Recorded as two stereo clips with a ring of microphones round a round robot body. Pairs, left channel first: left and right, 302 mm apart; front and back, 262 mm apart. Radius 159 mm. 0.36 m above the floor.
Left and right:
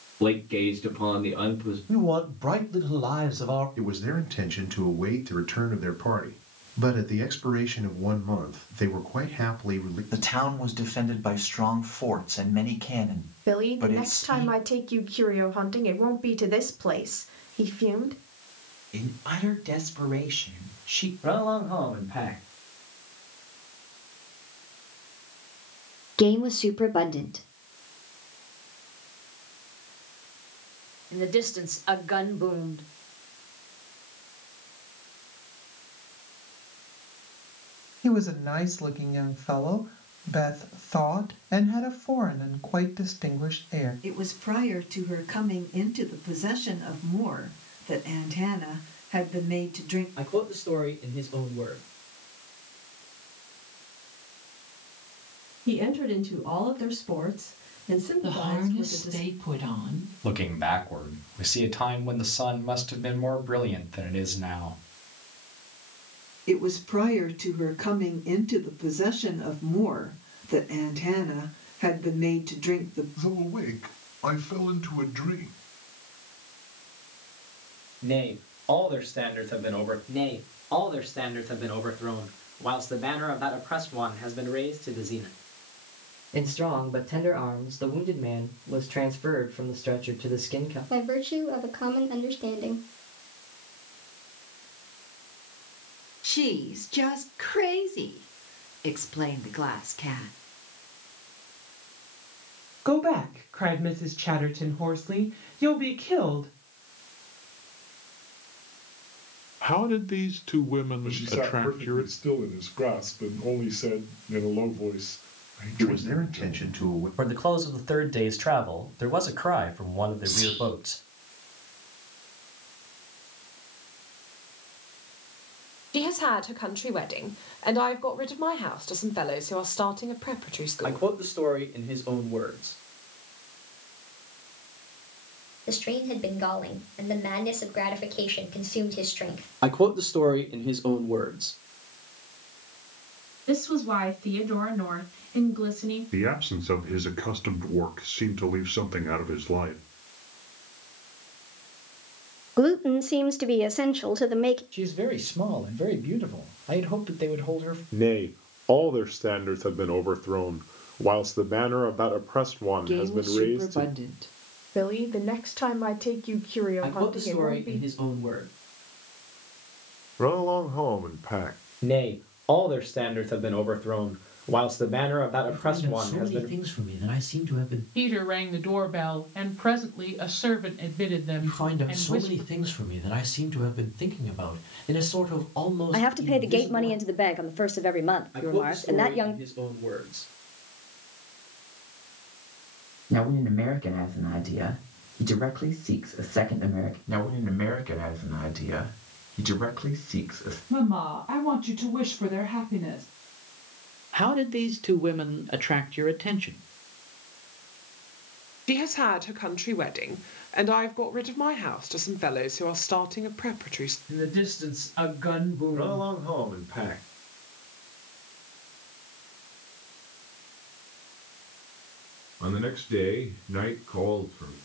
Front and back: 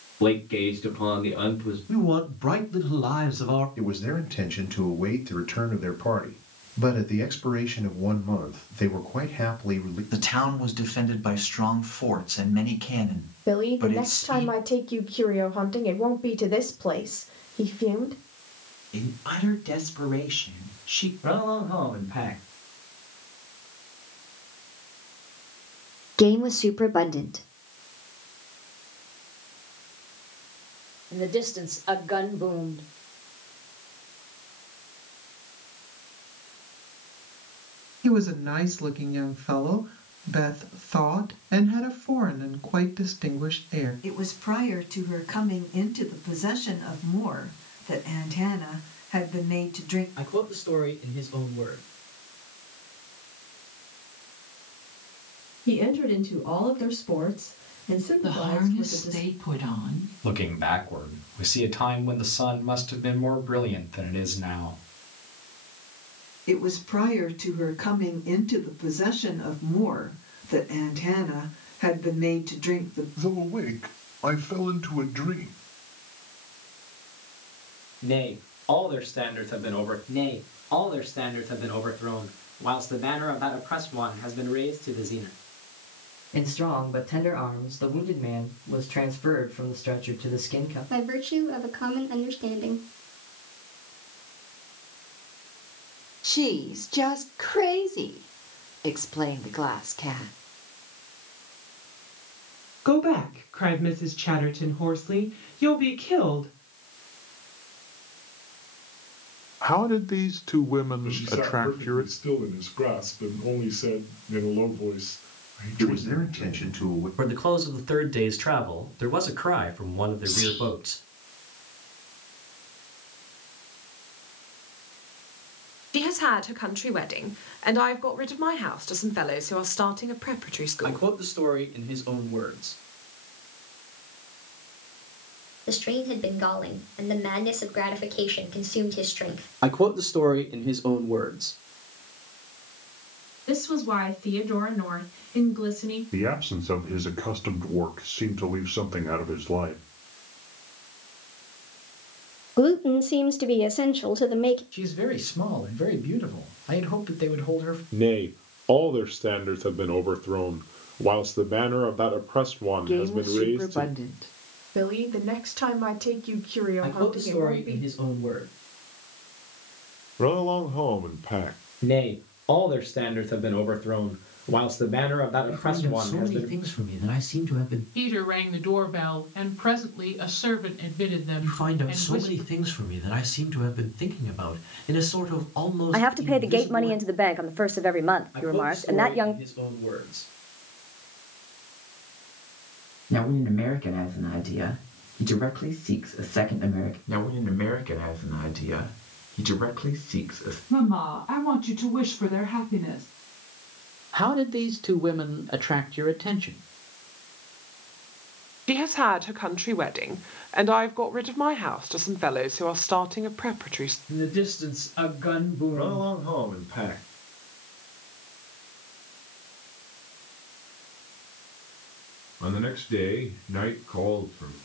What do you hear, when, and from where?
0.2 s a man speaking: 20° right, 5.5 m
1.9 s a man speaking: 15° right, 1.9 m
3.8 s a man speaking: 55° right, 2 m
10.1 s a man speaking: 10° left, 2.5 m
13.5 s a woman speaking: 70° right, 1.5 m
18.9 s a woman speaking: 35° right, 2.5 m
21.2 s a man speaking: 5° left, 3.5 m
26.2 s a woman speaking: 50° left, 0.9 m
31.1 s a woman speaking: 105° right, 1.5 m
38.0 s a woman speaking: 170° left, 1.9 m
44.0 s a woman speaking: 25° right, 3 m
50.2 s a man speaking: 20° right, 6.5 m
55.7 s a woman speaking: 20° right, 4.5 m
58.2 s a woman speaking: 20° right, 3.5 m
60.2 s a man speaking: straight ahead, 3.5 m
66.5 s a woman speaking: 20° right, 6 m
73.2 s a man speaking: 80° left, 2.0 m
78.0 s a man speaking: 30° right, 3 m
80.1 s a man speaking: straight ahead, 4 m
86.3 s a man speaking: 10° right, 5.5 m
90.9 s a woman speaking: 160° right, 1.9 m
96.2 s a woman speaking: 65° left, 1.7 m
102.8 s a woman speaking: 10° right, 2 m
109.6 s a man speaking: 60° left, 0.9 m
111.0 s a man speaking: straight ahead, 2.5 m
115.8 s a man speaking: 5° right, 3 m
117.2 s a man speaking: 170° right, 2.5 m
120.2 s whispering: 45° right, 3 m
125.9 s a woman speaking: 20° left, 1.2 m
130.8 s a man speaking: 175° right, 1.8 m
135.7 s a woman speaking: 30° left, 2.5 m
139.6 s a man speaking: 135° right, 1.2 m
143.5 s a woman speaking: 35° right, 5 m
146.1 s a man speaking: 110° right, 1.1 m
152.6 s a woman speaking: 5° right, 1.0 m
154.7 s a man speaking: 25° right, 2 m
157.9 s a man speaking: 150° right, 0.8 m
162.9 s a woman speaking: 70° right, 0.9 m
164.8 s a woman speaking: 175° left, 1.4 m
166.8 s a man speaking: 50° right, 3 m
170.2 s a man speaking: 20° left, 0.8 m
171.8 s a man speaking: straight ahead, 1.7 m
175.5 s a man speaking: 20° right, 5 m
177.9 s a woman speaking: 5° right, 2.5 m
181.4 s a man speaking: 15° left, 2.5 m
185.9 s a woman speaking: 110° left, 0.8 m
188.3 s a man speaking: 35° right, 6.5 m
193.1 s a man speaking: 10° right, 5 m
197.1 s a man speaking: 10° right, 6.5 m
200.7 s a woman speaking: 15° right, 3.5 m
204.1 s a man speaking: 125° right, 1.0 m
208.7 s a woman speaking: 100° left, 0.8 m
214.1 s a woman speaking: 40° right, 4 m
215.7 s a man speaking: 5° right, 4.5 m
222.4 s a man speaking: 40° right, 4.5 m